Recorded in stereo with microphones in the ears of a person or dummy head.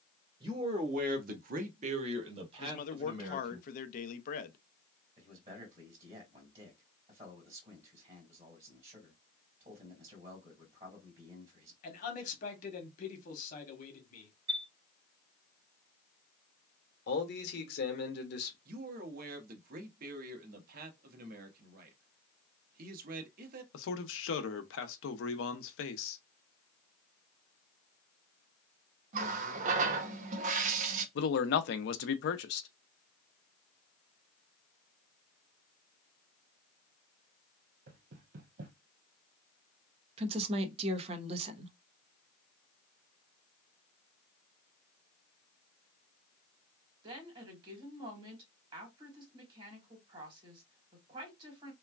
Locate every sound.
0.4 s a man speaking: 20° right (ahead or behind), 0.7 m; by 3.6 s 25° right (ahead or behind), 1.9 m
2.6 s a man speaking: 55° left (ahead or behind), 0.5 m
5.2 s a man speaking: 35° right (ahead or behind), 1.9 m
11.8 s a man speaking: 50° left (ahead or behind), 1.1 m
14.5 s a chime: 65° right (ahead or behind), 1.9 m
17.1 s a man speaking: 60° left (ahead or behind), 1.0 m
18.6 s a man speaking: 55° right (ahead or behind), 0.9 m
23.7 s a man speaking: 85° left, 0.7 m
29.1 s a running tap: 45° right (ahead or behind), 0.7 m
31.1 s a man speaking: 75° left (ahead or behind), 0.5 m
37.9 s knocking: 60° right (ahead or behind), 0.8 m
40.2 s a woman speaking: 35° right (ahead or behind), 0.7 m
47.0 s a woman speaking: 30° right (ahead or behind), 1.8 m